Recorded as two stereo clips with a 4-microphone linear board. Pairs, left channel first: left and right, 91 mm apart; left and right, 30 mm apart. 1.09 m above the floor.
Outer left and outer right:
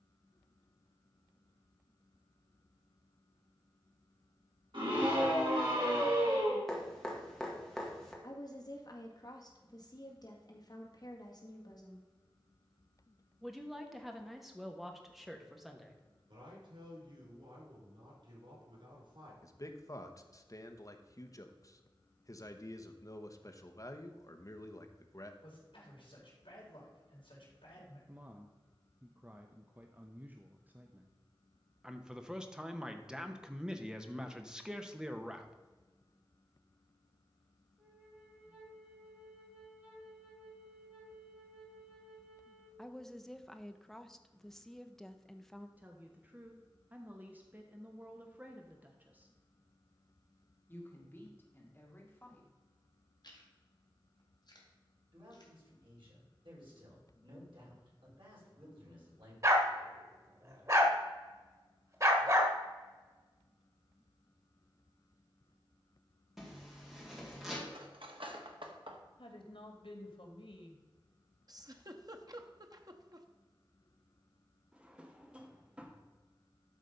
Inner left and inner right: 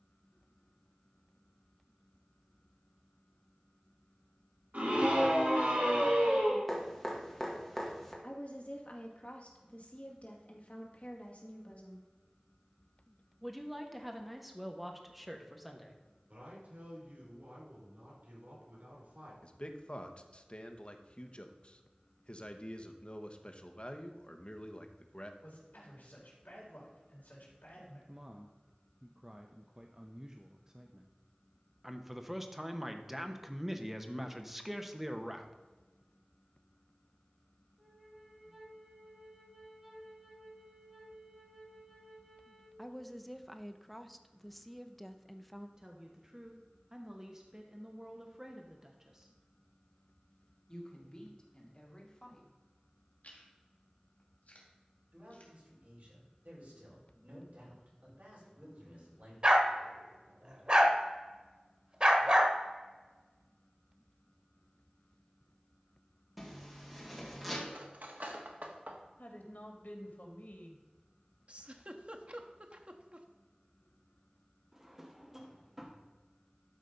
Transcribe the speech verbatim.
I was as if I had crossed the sea of death and found paradise in your bosom. Would you like to have a nice, well-washed shirt for Sunday? But I tell you, I will not give up without a fight. As big thoughts stand like huge oaks. His ideas of no especial value are merely like the grass. Was ever such bad luck and such bad men. Come on, he cried in quite unusual excitement. And for the first time, my damned committee has mattered scarcely a rap. I was as if I had crossed the sea of death and found... Tell you the truth, I'm the least bit in the world afraid of the Duchess. You can beat in every fight. Throughout Eastern Asia, there is still, no doubt, a vast wilderness of language. Had it not been for me...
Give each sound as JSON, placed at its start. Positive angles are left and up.
{"t": 4.7, "sound": "a scream", "side_deg": -70, "distance_m": 4.0}
{"t": 6.7, "sound": "dripping", "side_deg": 5, "distance_m": 1.8}
{"t": 8.2, "sound": "a woman speaking", "side_deg": 50, "distance_m": 1.9}
{"t": 13.4, "sound": "a woman speaking", "side_deg": 0, "distance_m": 1.2}
{"t": 16.3, "sound": "a man speaking", "side_deg": -70, "distance_m": 4.5}
{"t": 19.4, "sound": "a man speaking", "side_deg": 40, "distance_m": 0.9}
{"t": 25.4, "sound": "a man speaking", "side_deg": 70, "distance_m": 4.0}
{"t": 28.1, "sound": "a man speaking", "side_deg": -20, "distance_m": 0.7}
{"t": 31.8, "sound": "a man speaking", "side_deg": -10, "distance_m": 0.9}
{"t": 37.8, "sound": "a flute", "side_deg": -15, "distance_m": 2.5}
{"t": 42.8, "sound": "a woman speaking", "side_deg": 5, "distance_m": 0.6}
{"t": 45.8, "sound": "a woman speaking", "side_deg": -20, "distance_m": 1.0}
{"t": 50.7, "sound": "a woman speaking", "side_deg": 25, "distance_m": 2.5}
{"t": 53.2, "sound": "chewing", "side_deg": 55, "distance_m": 2.0}
{"t": 55.1, "sound": "a man speaking", "side_deg": -70, "distance_m": 4.5}
{"t": 59.4, "sound": "a dog barking", "side_deg": -35, "distance_m": 1.2}
{"t": 66.4, "sound": "a zipper", "side_deg": -5, "distance_m": 2.0}
{"t": 67.7, "sound": "cutlery clinking", "side_deg": -80, "distance_m": 1.2}
{"t": 69.2, "sound": "a woman speaking", "side_deg": 85, "distance_m": 1.8}
{"t": 71.5, "sound": "a giggle", "side_deg": -45, "distance_m": 0.7}
{"t": 74.7, "sound": "a drawer", "side_deg": -15, "distance_m": 1.0}